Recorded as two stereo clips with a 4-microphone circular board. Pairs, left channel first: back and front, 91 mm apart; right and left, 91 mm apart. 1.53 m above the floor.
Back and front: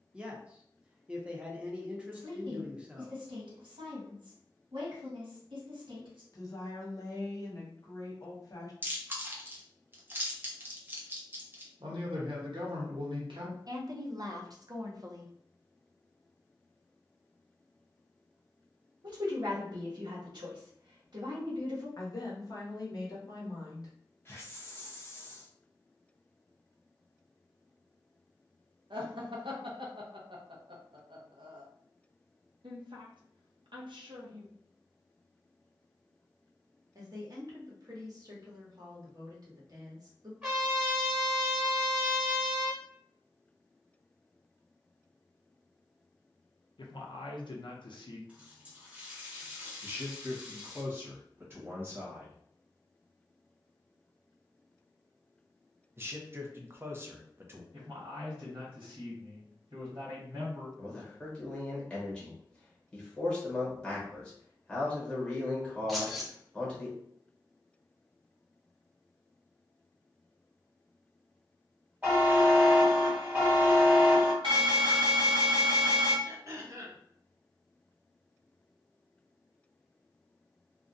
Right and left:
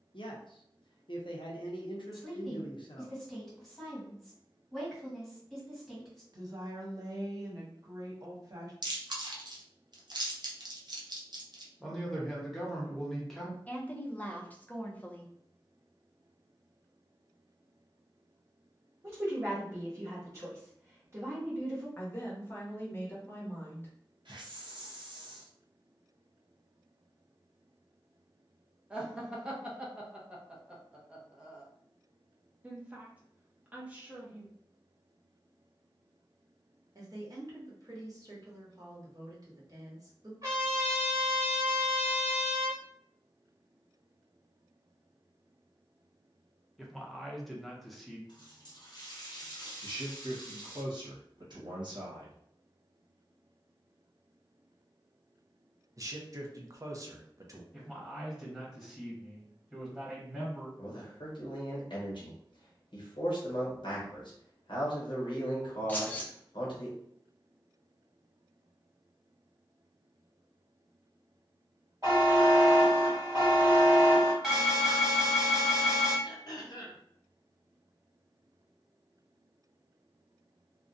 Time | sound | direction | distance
0.1 | a man speaking | 75° right | 0.6 m
2.1 | a woman speaking | straight ahead | 1.4 m
6.3 | a woman speaking | 135° left | 0.8 m
8.8 | chewing | 65° left | 0.6 m
11.8 | a man speaking | 5° right | 0.9 m
13.7 | a woman speaking | 20° right | 0.5 m
19.0 | a woman speaking | 30° left | 0.9 m
22.0 | a woman speaking | 150° right | 0.8 m
24.2 | a hiss | 120° left | 0.6 m
28.9 | laughter | 10° left | 0.5 m
32.6 | a woman speaking | 15° left | 0.7 m
37.0 | a woman speaking | 45° left | 0.9 m
40.4 | a trumpet | 65° left | 1.8 m
46.8 | a man speaking | straight behind | 0.6 m
48.3 | a running tap | 70° right | 0.8 m
49.8 | a man speaking | 65° left | 1.3 m
56.0 | a man speaking | 55° left | 0.6 m
57.7 | a man speaking | 5° right | 1.3 m
60.8 | a man speaking | 100° right | 1.0 m
65.9 | keys jangling | 85° right | 0.6 m
72.0 | a buzzer | 55° left | 1.5 m
74.4 | an alarm | straight ahead | 1.2 m
76.2 | throat clearing | 50° right | 0.6 m